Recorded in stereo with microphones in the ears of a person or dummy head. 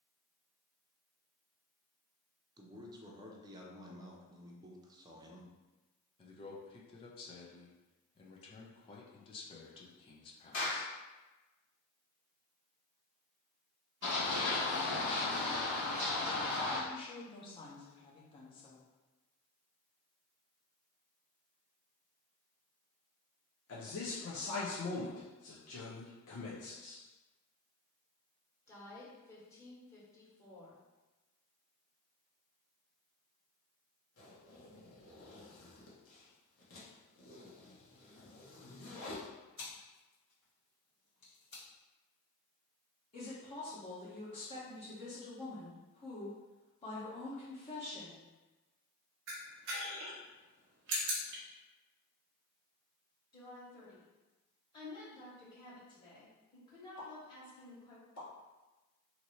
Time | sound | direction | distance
2.6 | a man speaking | 20° right (ahead or behind) | 0.7 m
6.2 | a man speaking | 30° left (ahead or behind) | 0.7 m
10.5 | a clap | 80° left | 1.8 m
14.0 | running footsteps | 60° left (ahead or behind) | 2.0 m
16.9 | a woman speaking | 25° left (ahead or behind) | 0.8 m
23.7 | a man speaking | 65° left (ahead or behind) | 0.7 m
28.7 | a woman speaking | 20° left (ahead or behind) | 1.3 m
34.2 | a zipper | 80° left | 1.1 m
39.6 | scissors | 60° left (ahead or behind) | 1.6 m
43.1 | a woman speaking | 30° left (ahead or behind) | 1.0 m
49.3 | a camera shutter | 60° right (ahead or behind) | 0.6 m
53.3 | a woman speaking | 20° left (ahead or behind) | 1.5 m
57.0 | a pop | 60° left (ahead or behind) | 2.0 m